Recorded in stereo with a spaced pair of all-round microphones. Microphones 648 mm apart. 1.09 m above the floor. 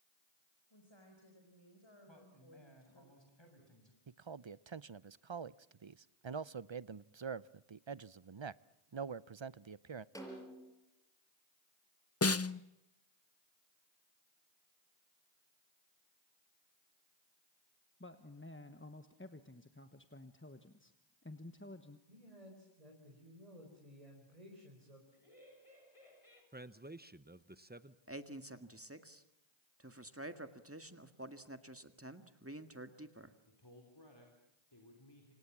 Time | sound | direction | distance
0.7 | a woman speaking | 45° left (ahead or behind) | 4.5 m
2.1 | a man speaking | 40° left (ahead or behind) | 8 m
4.1 | a man speaking | 45° right (ahead or behind) | 0.6 m
10.2 | a snare drum | 5° left (ahead or behind) | 5 m
12.2 | a snare drum | 25° left (ahead or behind) | 0.6 m
18.0 | a man speaking | 20° left (ahead or behind) | 1.3 m
22.1 | a man speaking | 70° right (ahead or behind) | 5 m
25.1 | laughter | 55° left (ahead or behind) | 6.5 m
26.5 | a man speaking | 15° right (ahead or behind) | 0.8 m
28.1 | a man speaking | 20° right (ahead or behind) | 1.8 m
33.5 | a man speaking | 40° left (ahead or behind) | 4.5 m